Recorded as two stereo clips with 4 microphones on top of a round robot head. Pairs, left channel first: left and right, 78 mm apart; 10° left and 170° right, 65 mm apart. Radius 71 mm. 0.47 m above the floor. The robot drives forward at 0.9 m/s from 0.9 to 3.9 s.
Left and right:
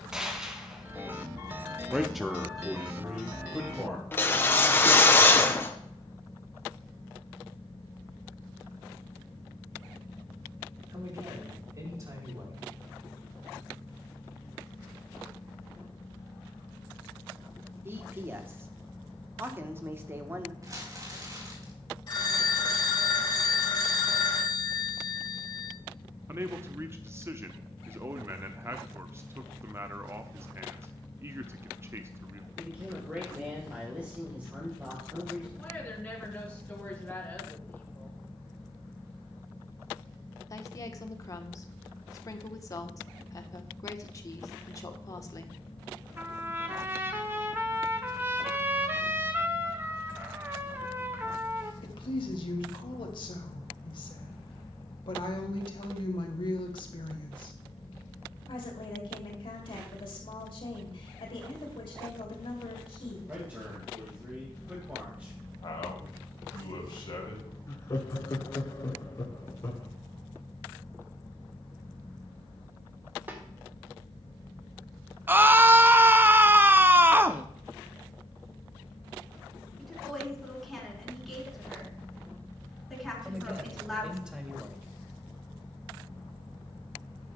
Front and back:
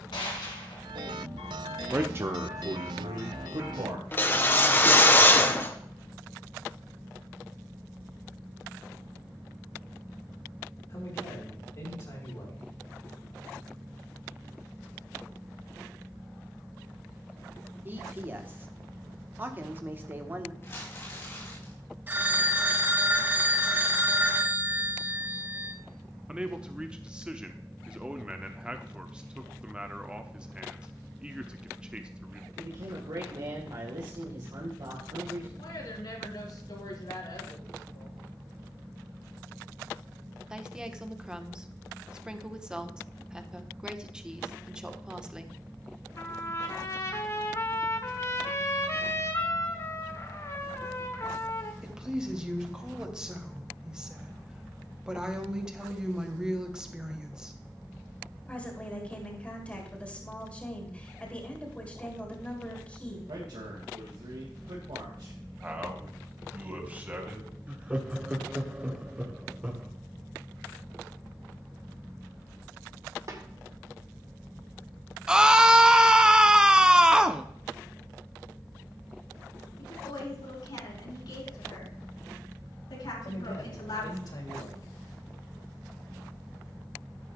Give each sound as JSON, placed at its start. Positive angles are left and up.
{"t": 0.1, "sound": "a gunshot", "azimuth_deg": -10, "distance_m": 2.0}
{"t": 1.9, "sound": "a man speaking", "azimuth_deg": -175, "distance_m": 0.8}
{"t": 4.1, "sound": "a whoosh", "azimuth_deg": 45, "distance_m": 1.4}
{"t": 10.9, "sound": "a man speaking", "azimuth_deg": -40, "distance_m": 6.0}
{"t": 17.9, "sound": "a man speaking", "azimuth_deg": -130, "distance_m": 1.6}
{"t": 20.6, "sound": "crumpling", "azimuth_deg": -45, "distance_m": 3.5}
{"t": 22.1, "sound": "a phone ringing", "azimuth_deg": 130, "distance_m": 4.5}
{"t": 26.3, "sound": "a man speaking", "azimuth_deg": -110, "distance_m": 0.9}
{"t": 32.6, "sound": "a man speaking", "azimuth_deg": -160, "distance_m": 2.0}
{"t": 35.6, "sound": "a woman speaking", "azimuth_deg": 20, "distance_m": 5.0}
{"t": 40.5, "sound": "a woman speaking", "azimuth_deg": 115, "distance_m": 1.6}
{"t": 46.2, "sound": "a trumpet", "azimuth_deg": -30, "distance_m": 1.6}
{"t": 51.8, "sound": "a woman speaking", "azimuth_deg": 110, "distance_m": 2.5}
{"t": 58.5, "sound": "a woman speaking", "azimuth_deg": 80, "distance_m": 3.5}
{"t": 63.3, "sound": "a man speaking", "azimuth_deg": -160, "distance_m": 3.0}
{"t": 65.6, "sound": "a man speaking", "azimuth_deg": 125, "distance_m": 3.0}
{"t": 67.7, "sound": "laughter", "azimuth_deg": 130, "distance_m": 1.4}
{"t": 73.3, "sound": "a snare drum", "azimuth_deg": -150, "distance_m": 1.8}
{"t": 75.3, "sound": "a scream", "azimuth_deg": -110, "distance_m": 0.7}
{"t": 79.8, "sound": "a woman speaking", "azimuth_deg": 0, "distance_m": 5.5}
{"t": 83.2, "sound": "a man speaking", "azimuth_deg": -10, "distance_m": 3.0}